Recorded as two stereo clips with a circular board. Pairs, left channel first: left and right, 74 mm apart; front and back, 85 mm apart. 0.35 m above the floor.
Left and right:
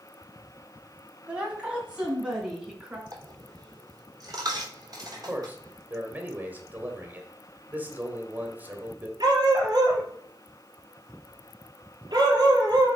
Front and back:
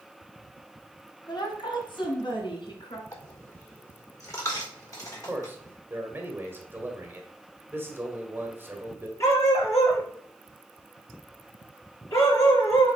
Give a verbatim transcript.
But I've got somebody, he cried. Of course, there are many ways of delivering it. This is only one of several good...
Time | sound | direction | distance
1.3 | a woman speaking | 15° right | 3 m
3.1 | a dropped coin | 50° right | 3.5 m
5.3 | a man speaking | 135° right | 1.6 m
9.2 | a dog barking | 55° right | 2.5 m